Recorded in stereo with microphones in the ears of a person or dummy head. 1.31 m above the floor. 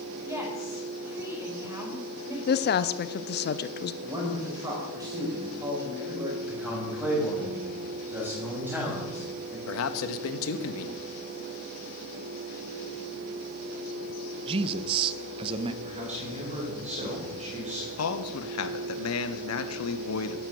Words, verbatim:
Yes. Reading now. This aspect of the subject was one who the top pursued told him convert to become Claiborne, thus knowing towns. And perhaps it has been too convenient. Jesus as a man. Perhaps he never himself choose. Hobbes would have it that man is naturally void of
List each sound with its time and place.
0.2 s a woman speaking: 10° right (ahead or behind), 5 m
2.5 s a woman speaking: 45° left (ahead or behind), 0.7 m
4.0 s a man speaking: 15° right (ahead or behind), 6 m
6.4 s a man speaking: 10° right (ahead or behind), 6.5 m
9.7 s a man speaking: 80° left, 1.3 m
14.5 s a man speaking: 35° right (ahead or behind), 0.9 m
15.8 s a man speaking: 30° right (ahead or behind), 6 m
18.0 s a man speaking: 75° left (ahead or behind), 1.0 m